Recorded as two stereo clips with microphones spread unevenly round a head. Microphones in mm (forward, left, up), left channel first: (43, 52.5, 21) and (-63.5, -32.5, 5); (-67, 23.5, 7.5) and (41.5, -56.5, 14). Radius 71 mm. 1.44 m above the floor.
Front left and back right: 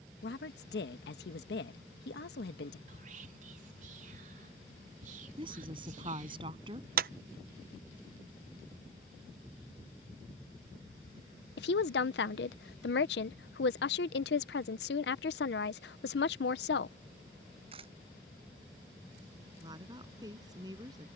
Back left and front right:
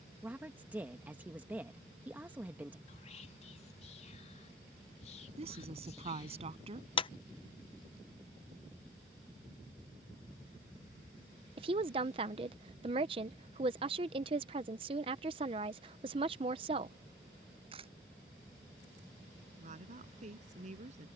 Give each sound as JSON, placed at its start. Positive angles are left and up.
{"t": 0.2, "sound": "a woman speaking", "azimuth_deg": 40}
{"t": 2.9, "sound": "whispering", "azimuth_deg": -175}
{"t": 5.4, "sound": "a woman speaking", "azimuth_deg": -80}
{"t": 7.0, "sound": "a clap", "azimuth_deg": -165}
{"t": 11.6, "sound": "a woman speaking", "azimuth_deg": 20}
{"t": 17.7, "sound": "a camera shutter", "azimuth_deg": -85}
{"t": 19.6, "sound": "a woman speaking", "azimuth_deg": -75}